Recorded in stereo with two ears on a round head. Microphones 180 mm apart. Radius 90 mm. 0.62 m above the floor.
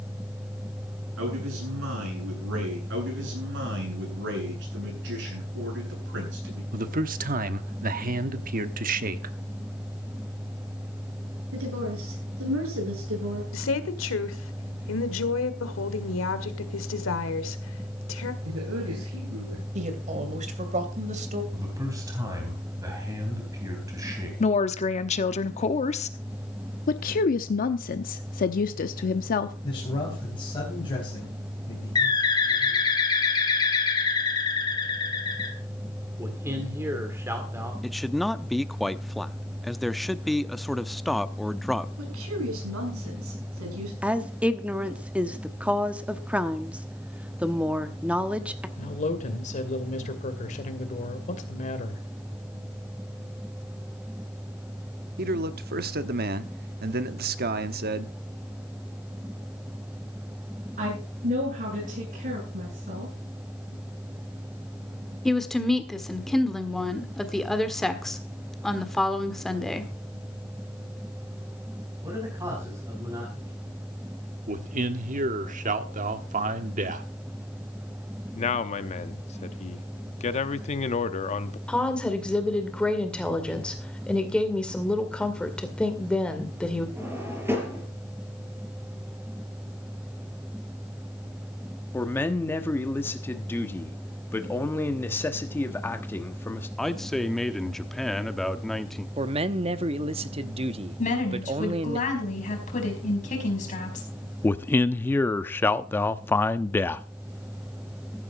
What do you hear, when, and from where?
1.2 s a man speaking: 80° right, 9.5 m
2.9 s a man speaking: 65° right (ahead or behind), 9 m
6.7 s a man speaking: 45° right (ahead or behind), 1.0 m
11.5 s a woman speaking: 80° right, 8 m
13.5 s a woman speaking: 75° left (ahead or behind), 1.7 m
18.4 s a man speaking: 75° right (ahead or behind), 4.5 m
19.8 s a woman speaking: 40° right (ahead or behind), 2.5 m
21.5 s a man speaking: 20° right (ahead or behind), 3.5 m
24.4 s a woman speaking: 35° left (ahead or behind), 1.0 m
26.9 s a woman speaking: 45° left (ahead or behind), 0.7 m
29.6 s a man speaking: 25° left (ahead or behind), 4.5 m
31.9 s a bird: 20° left (ahead or behind), 2.5 m
36.2 s a man speaking: 15° right (ahead or behind), 2 m
37.8 s a man speaking: centre (ahead or behind), 0.6 m
42.0 s a woman speaking: 80° right, 7 m
44.0 s a woman speaking: 5° right (ahead or behind), 1.1 m
48.8 s a man speaking: 35° left (ahead or behind), 2.5 m
55.2 s a man speaking: 50° right (ahead or behind), 1.0 m
60.8 s a woman speaking: 45° right (ahead or behind), 8.5 m
65.2 s a woman speaking: centre (ahead or behind), 1.5 m
72.0 s a man speaking: 20° right (ahead or behind), 5.5 m
74.5 s a man speaking: 40° right (ahead or behind), 1.3 m
78.3 s a man speaking: 35° left (ahead or behind), 0.8 m
81.7 s a woman speaking: 5° left (ahead or behind), 2.5 m
87.0 s a drawer: 10° right (ahead or behind), 4.5 m
91.9 s a man speaking: 10° left (ahead or behind), 1.2 m
96.8 s a man speaking: centre (ahead or behind), 1.0 m
99.2 s a man speaking: 30° right (ahead or behind), 0.8 m
101.0 s a woman speaking: 40° left (ahead or behind), 5 m
104.4 s a man speaking: 10° left (ahead or behind), 0.6 m